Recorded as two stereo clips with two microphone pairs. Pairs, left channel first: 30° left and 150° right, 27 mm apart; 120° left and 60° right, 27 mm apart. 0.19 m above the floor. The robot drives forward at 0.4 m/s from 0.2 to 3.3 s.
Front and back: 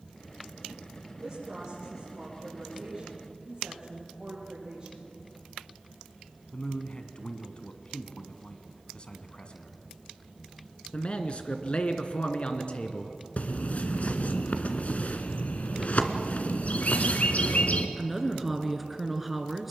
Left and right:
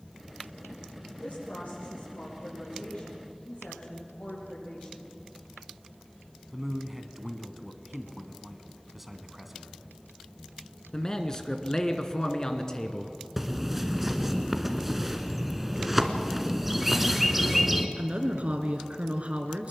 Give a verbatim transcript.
This process is called polarization, inception, or purgation. The moon had dwindled to a pinpoint of light beside the crescent. The manuscript lay before me on the table. Another hobby of Colonel Howard's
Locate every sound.
1.2 s a woman speaking: 135° left, 6 m; by 5.2 s 140° left, 6.5 m
6.5 s a man speaking: 25° left, 1.7 m
10.9 s a man speaking: 65° left, 1.9 m
13.4 s a bird: 25° left, 1.4 m
18.0 s a woman speaking: 70° right, 2.5 m